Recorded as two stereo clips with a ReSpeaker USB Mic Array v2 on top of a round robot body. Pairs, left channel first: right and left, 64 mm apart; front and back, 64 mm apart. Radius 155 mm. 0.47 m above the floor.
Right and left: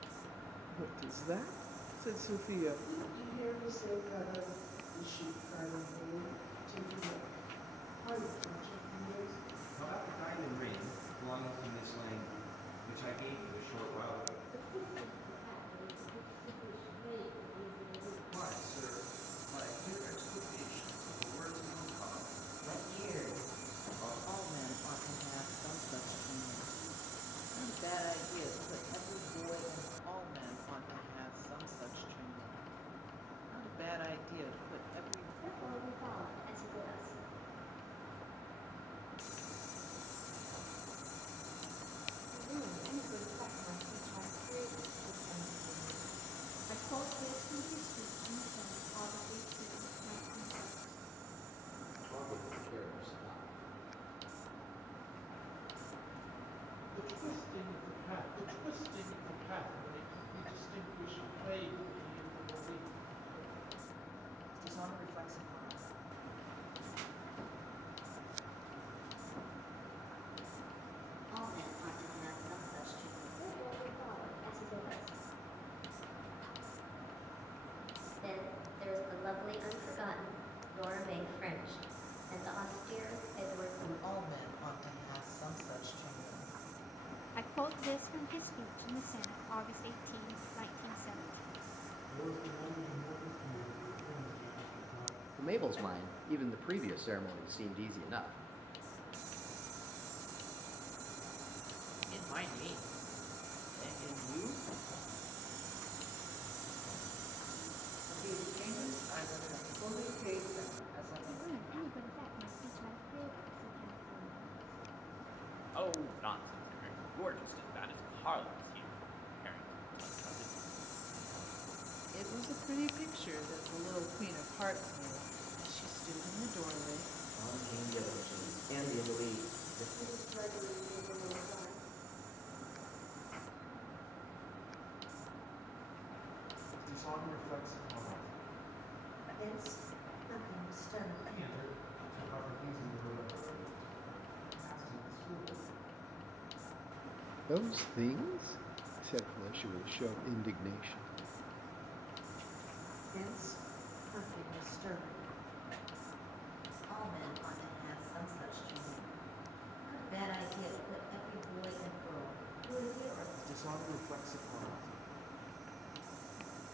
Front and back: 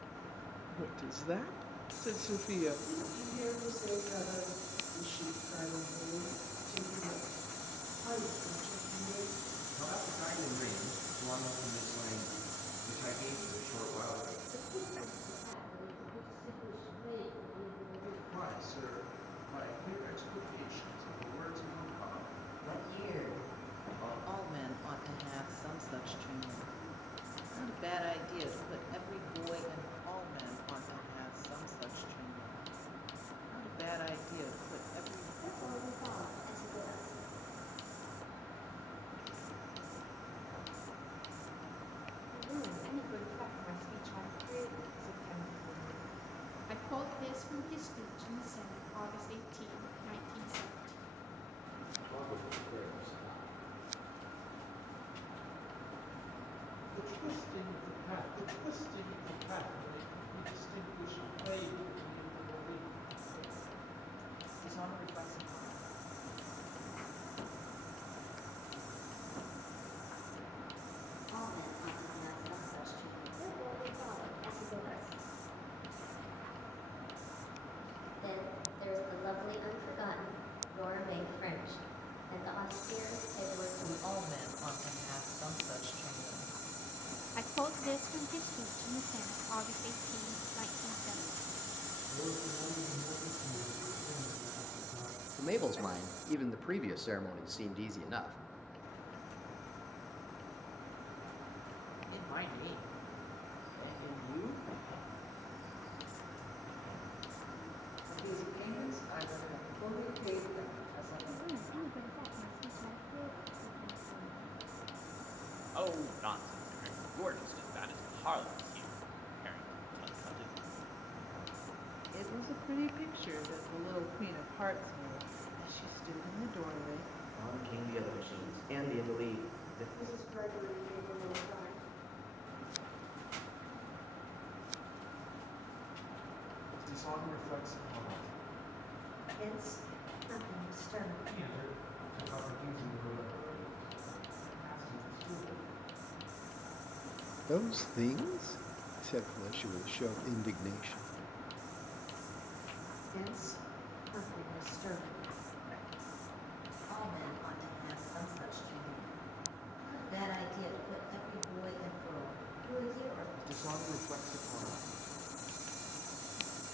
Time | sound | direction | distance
0.7 | a woman speaking | 105° left | 0.8 m
2.9 | a woman speaking | 80° right | 8 m
9.8 | a man speaking | 45° right | 7.5 m
14.5 | a man speaking | 30° right | 9 m
18.3 | a man speaking | 25° right | 5.5 m
22.6 | a man speaking | 20° right | 8.5 m
24.3 | a woman speaking | 105° right | 1.4 m
30.1 | a woman speaking | 40° left | 1.5 m
35.4 | a woman speaking | 30° left | 4 m
42.3 | a woman speaking | 80° left | 2.5 m
46.7 | a woman speaking | 90° right | 1.8 m
52.0 | a man speaking | 5° left | 6.5 m
56.9 | a man speaking | 40° right | 8 m
58.3 | a man speaking | 30° left | 4 m
64.5 | a man speaking | 50° left | 3.5 m
71.3 | a woman speaking | 30° left | 7 m
73.4 | a woman speaking | 100° right | 2.5 m
78.2 | a woman speaking | 15° left | 4.5 m
84.0 | a woman speaking | 90° right | 2.5 m
87.3 | a woman speaking | 50° right | 0.9 m
92.1 | a man speaking | 45° right | 9.5 m
95.4 | a man speaking | 100° left | 1.1 m
102.1 | a man speaking | 10° right | 2.0 m
108.1 | a woman speaking | 35° left | 6.5 m
111.3 | a woman speaking | 145° left | 1.2 m
115.7 | a man speaking | 130° right | 1.2 m
122.1 | a woman speaking | 165° left | 1.5 m
127.4 | a man speaking | 120° right | 2.0 m
129.9 | a woman speaking | 50° right | 8.5 m
136.8 | a man speaking | 40° right | 3.5 m
139.4 | a woman speaking | 75° right | 3.5 m
141.3 | a man speaking | 55° right | 7.5 m
147.5 | a man speaking | 55° left | 0.8 m
153.1 | a woman speaking | 40° left | 2.5 m
156.9 | a woman speaking | 30° right | 6.5 m
163.3 | a man speaking | 120° left | 2.5 m